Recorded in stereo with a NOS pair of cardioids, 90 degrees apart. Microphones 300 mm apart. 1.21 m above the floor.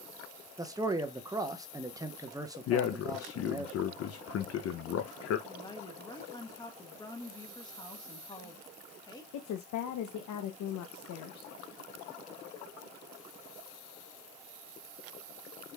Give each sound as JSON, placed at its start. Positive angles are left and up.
{"t": 0.6, "sound": "a man speaking", "azimuth_deg": -10, "distance_m": 0.8}
{"t": 2.7, "sound": "a man speaking", "azimuth_deg": 55, "distance_m": 0.7}
{"t": 5.5, "sound": "a woman speaking", "azimuth_deg": 15, "distance_m": 1.7}
{"t": 9.3, "sound": "a woman speaking", "azimuth_deg": 70, "distance_m": 0.8}